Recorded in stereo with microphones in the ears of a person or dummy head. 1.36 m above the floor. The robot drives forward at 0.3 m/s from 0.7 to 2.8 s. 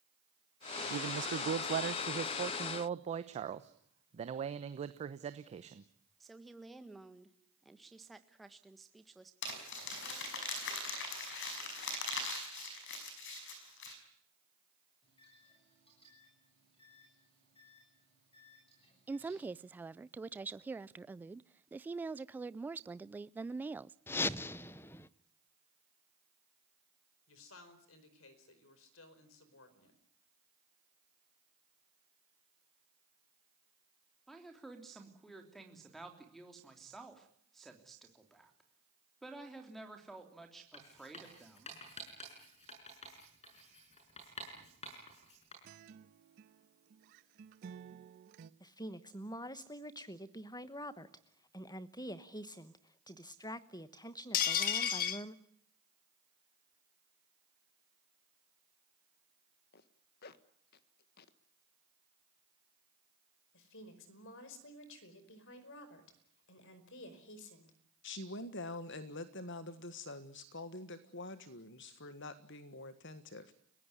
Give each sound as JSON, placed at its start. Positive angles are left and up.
{"t": 0.9, "sound": "a man speaking", "side_deg": -70, "distance_m": 0.6}
{"t": 6.2, "sound": "a woman speaking", "side_deg": 5, "distance_m": 1.8}
{"t": 9.4, "sound": "crumpling", "side_deg": 65, "distance_m": 5.5}
{"t": 15.0, "sound": "a microwave", "side_deg": 30, "distance_m": 7.0}
{"t": 19.1, "sound": "a woman speaking", "side_deg": -5, "distance_m": 0.6}
{"t": 24.1, "sound": "a whoosh", "side_deg": 15, "distance_m": 0.7}
{"t": 27.3, "sound": "a woman speaking", "side_deg": 80, "distance_m": 4.5}
{"t": 34.3, "sound": "a woman speaking", "side_deg": 5, "distance_m": 3.0}
{"t": 40.7, "sound": "writing", "side_deg": 35, "distance_m": 6.5}
{"t": 45.6, "sound": "a guitar", "side_deg": -40, "distance_m": 0.8}
{"t": 48.6, "sound": "a woman speaking", "side_deg": 20, "distance_m": 1.1}
{"t": 54.3, "sound": "dishes clattering", "side_deg": 50, "distance_m": 1.7}
{"t": 59.7, "sound": "a zipper", "side_deg": 55, "distance_m": 1.4}
{"t": 63.5, "sound": "a woman speaking", "side_deg": 75, "distance_m": 5.0}
{"t": 68.0, "sound": "a woman speaking", "side_deg": 60, "distance_m": 1.6}